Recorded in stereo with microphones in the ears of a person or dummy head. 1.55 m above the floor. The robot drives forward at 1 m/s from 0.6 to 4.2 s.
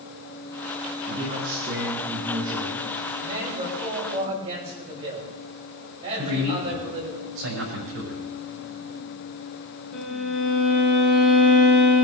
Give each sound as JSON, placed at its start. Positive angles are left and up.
{"t": 1.1, "sound": "a man speaking", "side_deg": -45, "distance_m": 2.5}
{"t": 3.2, "sound": "a man speaking", "side_deg": -35, "distance_m": 7.0}
{"t": 6.2, "sound": "a man speaking", "side_deg": -65, "distance_m": 6.5}
{"t": 9.9, "sound": "a violin", "side_deg": 45, "distance_m": 5.0}